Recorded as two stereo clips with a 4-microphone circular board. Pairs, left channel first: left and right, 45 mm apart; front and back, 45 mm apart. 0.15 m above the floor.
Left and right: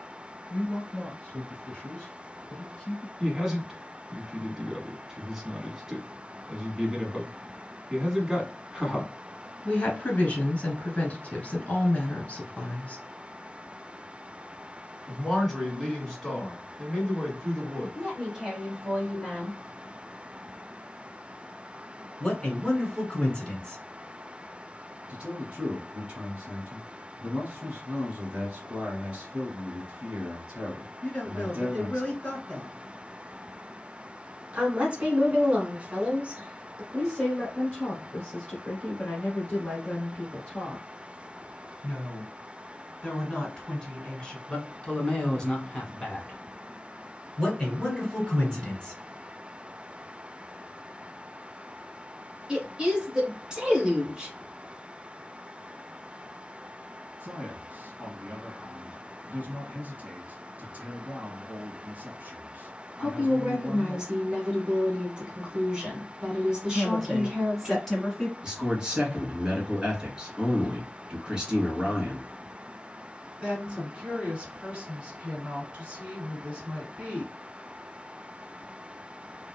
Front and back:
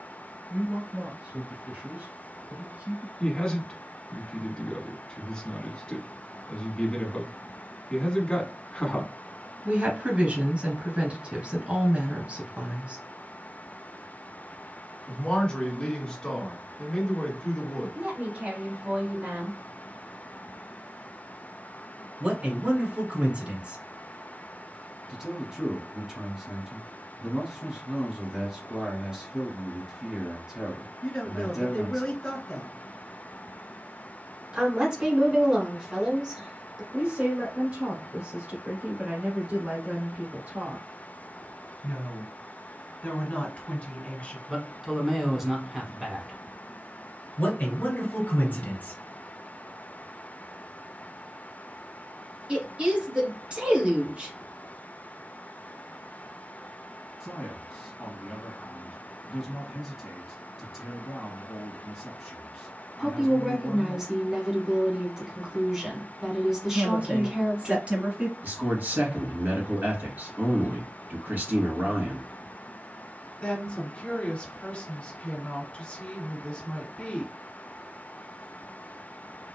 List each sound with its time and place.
0.5 s a man speaking: 155° left, 1.6 m
3.2 s a man speaking: 20° right, 1.1 m
9.7 s a woman speaking: 135° left, 1.5 m
15.1 s a man speaking: 15° left, 1.6 m
17.9 s a woman speaking: 170° right, 2.0 m
22.2 s a man speaking: 150° left, 1.6 m
25.1 s a man speaking: 120° right, 1.2 m
31.0 s a man speaking: 50° left, 1.2 m
34.5 s a woman speaking: 125° right, 1.2 m
36.9 s a woman speaking: 155° left, 1.7 m
41.8 s a woman speaking: 20° left, 1.7 m
44.5 s a man speaking: 115° left, 1.1 m
47.4 s a man speaking: 5° left, 1.7 m
52.5 s a woman speaking: 145° right, 1.3 m
57.2 s a man speaking: 90° right, 1.6 m
63.0 s a woman speaking: 130° right, 1.5 m
66.7 s a woman speaking: 175° left, 1.3 m
68.4 s a man speaking: 165° right, 2.5 m
73.4 s a woman speaking: 30° right, 1.9 m